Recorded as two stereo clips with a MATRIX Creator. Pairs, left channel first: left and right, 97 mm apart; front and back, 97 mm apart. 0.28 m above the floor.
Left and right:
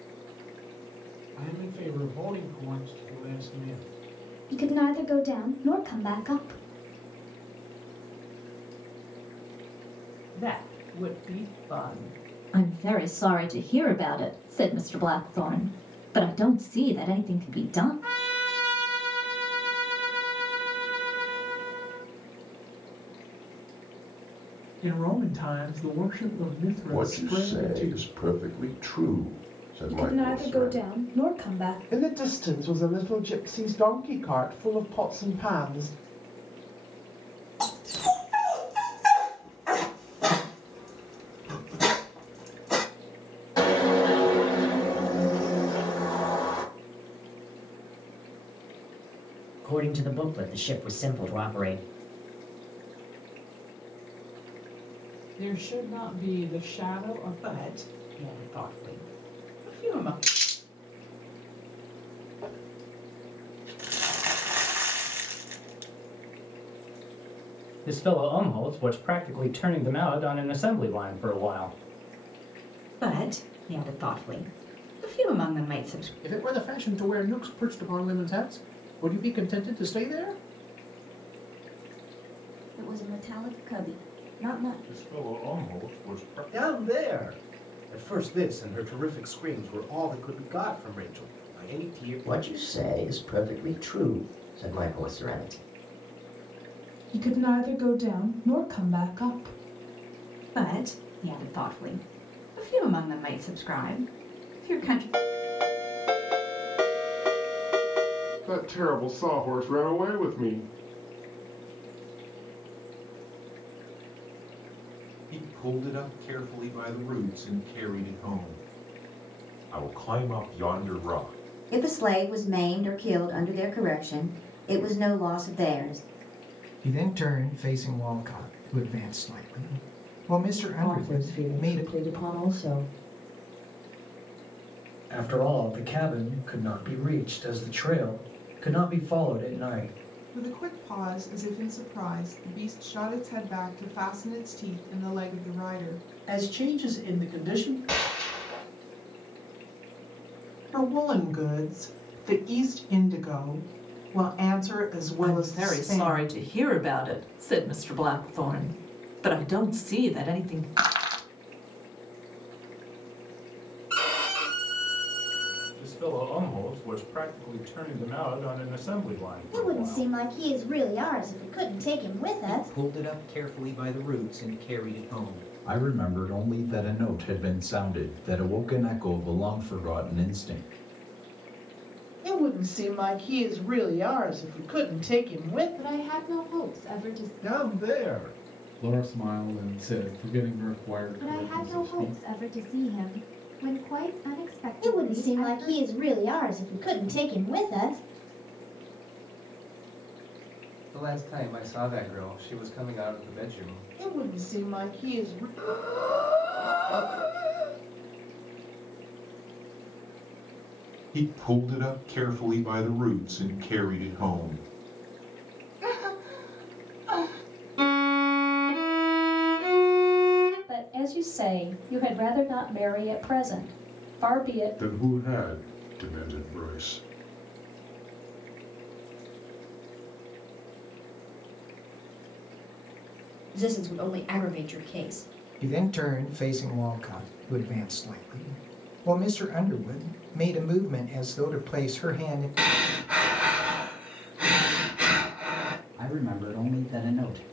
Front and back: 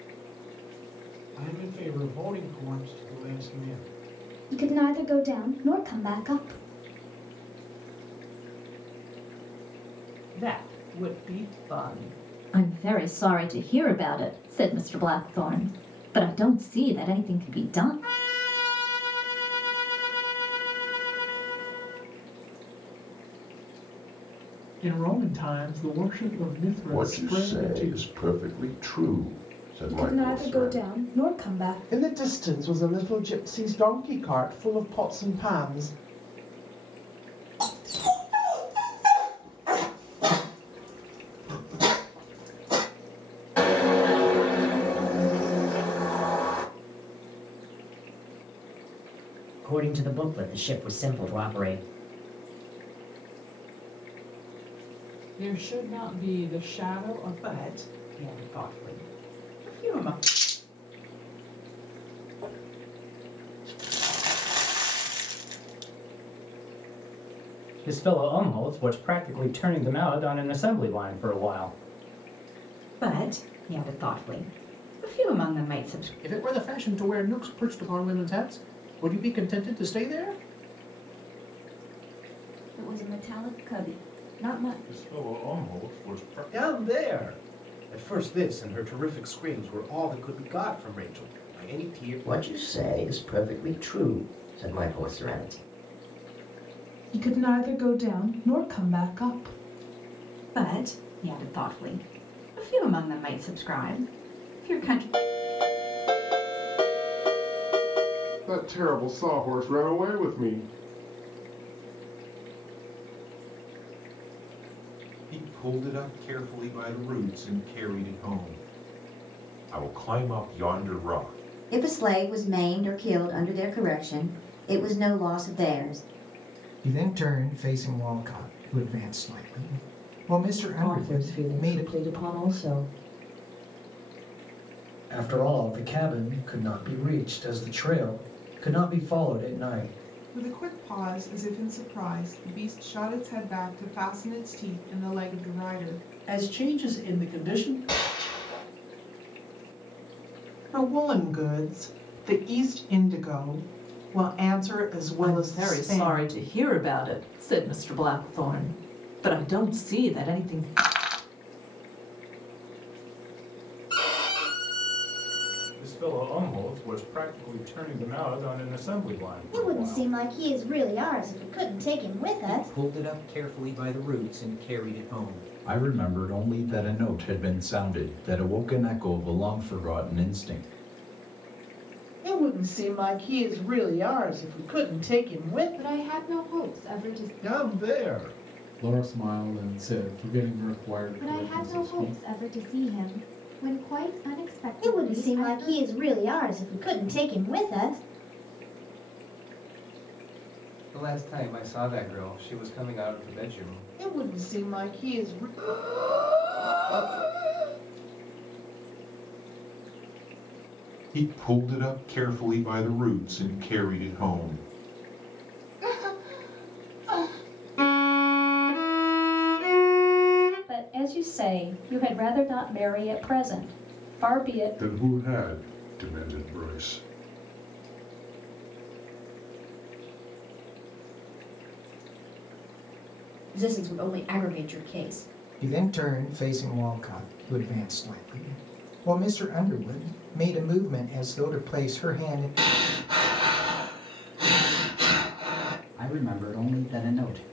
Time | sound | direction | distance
1.4 | a man speaking | 125° right | 1.2 m
4.5 | a woman speaking | 135° left | 1.3 m
10.3 | a woman speaking | 75° left | 0.9 m
12.5 | a woman speaking | 55° left | 1.3 m
18.0 | a trumpet | 40° right | 1.0 m
24.8 | a woman speaking | 60° left | 2 m
26.9 | a man speaking | 140° right | 1.2 m
29.9 | a woman speaking | 145° right | 1.1 m
31.9 | a woman speaking | 25° left | 1.6 m
37.6 | a dog barking | 175° left | 0.8 m
43.6 | a whoosh | 65° left | 1.4 m
49.6 | a man speaking | 145° left | 1.1 m
55.4 | a woman speaking | 115° left | 1.9 m
57.4 | a woman speaking | 35° right | 1.2 m
60.2 | crumpling | 10° left | 2.0 m
62.4 | crumpling | 150° right | 0.7 m
67.9 | a man speaking | 30° left | 1.0 m
73.0 | a woman speaking | straight ahead | 1.0 m
76.2 | a man speaking | 85° left | 1.6 m
82.8 | a woman speaking | 65° right | 1.4 m
84.9 | a man speaking | 50° left | 1.6 m
86.5 | a man speaking | 95° right | 1.7 m
92.2 | a man speaking | 60° left | 2 m
97.1 | a woman speaking | 80° right | 1.1 m
100.5 | a woman speaking | 55° left | 1.5 m
105.1 | a ringtone | 15° right | 1.6 m
108.5 | a man speaking | 160° left | 1.6 m
115.3 | a man speaking | 135° right | 1.4 m
119.7 | a man speaking | 95° left | 1.6 m
121.7 | a woman speaking | 35° left | 1.5 m
126.8 | a man speaking | 145° left | 2 m
130.8 | a woman speaking | 115° left | 1.6 m
135.1 | a man speaking | 20° left | 2 m
140.3 | a woman speaking | 65° left | 2.5 m
146.3 | a man speaking | 55° left | 2 m
147.9 | a gunshot | 10° left | 1.8 m
150.7 | a woman speaking | 100° left | 1.6 m
155.2 | a woman speaking | straight ahead | 1.4 m
160.8 | crushing | 105° right | 0.5 m
163.9 | a violin | 15° left | 1.7 m
165.8 | a man speaking | 165° left | 1.8 m
169.5 | a woman speaking | 125° left | 1.1 m
172.5 | a man speaking | 145° left | 0.9 m
175.7 | a man speaking | 95° left | 1.7 m
182.2 | a woman speaking | 150° right | 0.9 m
185.8 | a woman speaking | 110° left | 1.9 m
187.4 | a man speaking | 70° left | 1.2 m
188.8 | a man speaking | 155° left | 2.0 m
191.2 | a woman speaking | 45° left | 2.0 m
194.8 | a woman speaking | 65° left | 1.4 m
200.9 | a man speaking | 60° right | 1.7 m
204.0 | a woman speaking | 65° right | 1.1 m
205.6 | breathing | 155° left | 0.9 m
211.1 | a man speaking | 50° right | 1.4 m
215.8 | a gasp | 145° right | 0.7 m
217.8 | a violin | 60° right | 0.8 m
220.7 | a woman speaking | 115° right | 1.3 m
224.8 | a man speaking | 135° left | 1.3 m
233.5 | a woman speaking | 175° right | 1.1 m
235.6 | a man speaking | 10° left | 1.1 m
242.6 | breathing | 165° right | 0.8 m
246.0 | a man speaking | 60° right | 1.4 m